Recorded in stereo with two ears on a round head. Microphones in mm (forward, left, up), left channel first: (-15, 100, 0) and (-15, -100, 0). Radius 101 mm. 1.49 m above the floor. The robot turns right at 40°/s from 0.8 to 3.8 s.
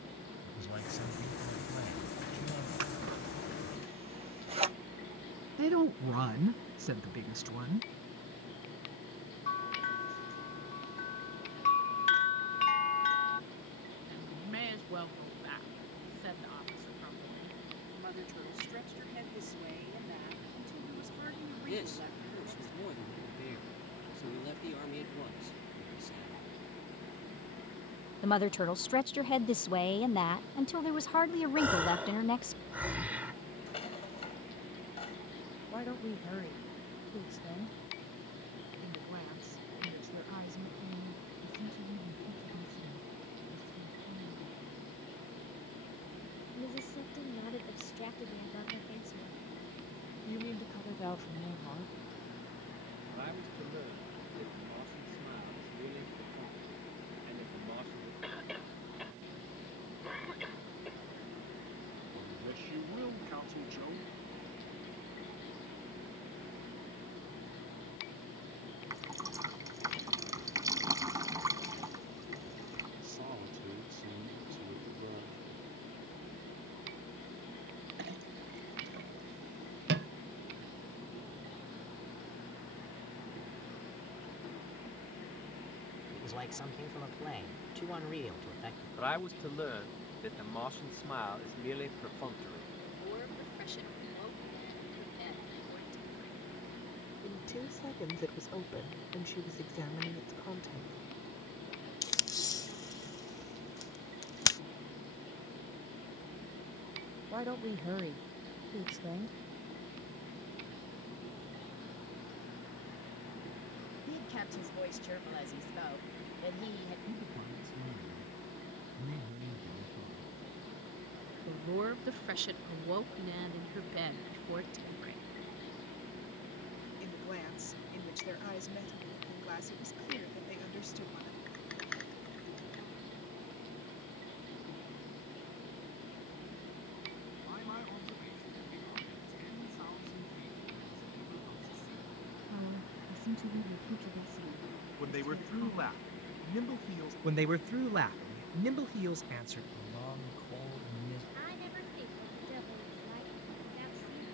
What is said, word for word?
It was like something from a play, too unforgettable. They don't run, said the biggest one. Then we may as well go back, said the officer grumpily. Mother Turtle stretched her head this way and that until there was hardly a wrinkle left in her. This, of course, was more than we could bear, so we left the army at once, very sadly. The Mother Turtle stretched her head this way and that until there was hardly a wrinkle left in her neck. Why don't we hurry? He exclaimed. In the glance, in which their eyes met only, he seemed to read incomprehensible, as through a formulated pattern. Missus Sefton nodded abstractedly above her answer. You mean to cut it out from your heart? What I was to learn is that the Martian smile is merely perfunctory, and that the Martians are... Yes, you will, Council Joe. Solitude seemed absolutely bearable. It was like something from a play, too unreal to affect it. But I was to learn that the Martian smile is merely perfunctory. A word of refreshment woke Nan in her bed before it took fright. In two seconds it was open, and she was examining its contents. Why don't we hurry? He exclaimed. He had kept his voice cheerful as he spoke, but he had... He departed smiling, and they hurried down the hall. A roar of the freshet awoke Nan in her bed before daybreak. In the glance, in which their eyes met on the looking-glass, it was clear that they understood one another. By my observation, we are at ten thousand feet below the level of the sea. Oh, I seem to read your putridacity. When they were through laughing, Nimbleheels... When they were through laughing, Nimbleheels answered a long, cold, miserable... I never think what the devil looks like without seeing it.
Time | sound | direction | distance
0.4 | a man speaking | 60° left | ?
2.8 | scissors | 65° right (ahead or behind) | ?
5.6 | a woman speaking | 70° right (ahead or behind) | ?
9.5 | a bell | 30° left (ahead or behind) | ?
14.1 | a woman speaking | 60° right (ahead or behind) | ?
17.9 | a woman speaking | 45° right (ahead or behind) | ?
21.7 | a man speaking | 40° left (ahead or behind) | ?
28.2 | a woman speaking | 25° left (ahead or behind) | ?
31.6 | a gasp | 5° right (ahead or behind) | ?
33.7 | a rattle | 30° left (ahead or behind) | ?
35.7 | a woman speaking | 15° left (ahead or behind) | ?
38.8 | a woman speaking | 80° right | ?
40.8 | a woman speaking | 50° right (ahead or behind) | ?
46.5 | a woman speaking | 25° left (ahead or behind) | ?
50.2 | a woman speaking | 15° left (ahead or behind) | ?
53.1 | a man speaking | 40° right (ahead or behind) | ?
58.2 | a cough | centre (ahead or behind) | ?
62.1 | a man speaking | 85° right | ?
68.9 | dripping | 15° right (ahead or behind) | ?
73.0 | a man speaking | 40° right (ahead or behind) | ?
78.0 | a clink | 50° right (ahead or behind) | ?
86.1 | a man speaking | 5° left (ahead or behind) | ?
89.0 | a man speaking | 5° left (ahead or behind) | ?
92.8 | a woman speaking | 60° left (ahead or behind) | ?
97.2 | a woman speaking | 10° left (ahead or behind) | ?
102.0 | tape being pulled | 15° left (ahead or behind) | ?
107.3 | a woman speaking | 15° right (ahead or behind) | ?
114.1 | a woman speaking | 50° left (ahead or behind) | ?
117.1 | a man speaking | 40° right (ahead or behind) | ?
121.5 | a woman speaking | 55° right (ahead or behind) | ?
127.0 | a woman speaking | 50° left (ahead or behind) | ?
131.5 | a rattle | 5° left (ahead or behind) | ?
137.4 | a man speaking | 45° left (ahead or behind) | ?
142.5 | a woman speaking | 85° right | ?
145.0 | a man speaking | 60° left (ahead or behind) | ?
147.2 | a man speaking | 50° right (ahead or behind) | ?
149.7 | a man speaking | 20° left (ahead or behind) | ?
151.3 | a woman speaking | 45° right (ahead or behind) | ?